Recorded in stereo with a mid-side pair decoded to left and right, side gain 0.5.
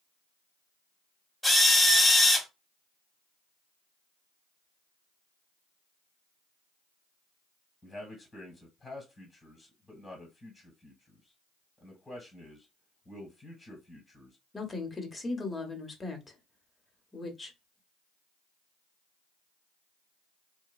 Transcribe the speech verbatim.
We have experience of past futures, but not of future futures. And the question is, will future futures... Nothing could exceed the love and respect which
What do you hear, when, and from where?
1.4 s a drill: 15° left, 1.4 m
7.8 s a man speaking: 20° left, 1.5 m
14.5 s a woman speaking: 30° left, 1.1 m